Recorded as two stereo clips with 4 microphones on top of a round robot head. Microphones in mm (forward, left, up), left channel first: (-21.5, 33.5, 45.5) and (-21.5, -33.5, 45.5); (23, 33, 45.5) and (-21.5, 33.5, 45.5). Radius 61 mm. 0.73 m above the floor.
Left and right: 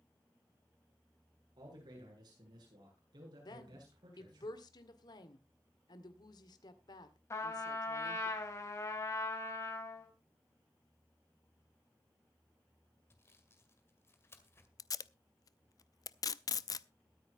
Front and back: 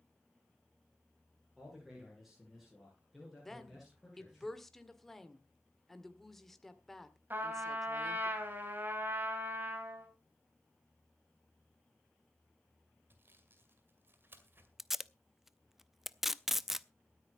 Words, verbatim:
All the great artists in this walk build up then their best portraits. It burst into flame, and the Woozy stepped back and said triumphantly,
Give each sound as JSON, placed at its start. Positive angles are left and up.
{"t": 1.6, "sound": "a man speaking", "azimuth_deg": -95, "distance_m": 8.5}
{"t": 3.5, "sound": "a woman speaking", "azimuth_deg": 80, "distance_m": 1.8}
{"t": 7.3, "sound": "a trumpet", "azimuth_deg": 135, "distance_m": 3.0}
{"t": 13.1, "sound": "sawing", "azimuth_deg": 145, "distance_m": 2.0}
{"t": 14.8, "sound": "tape being pulled", "azimuth_deg": 95, "distance_m": 0.6}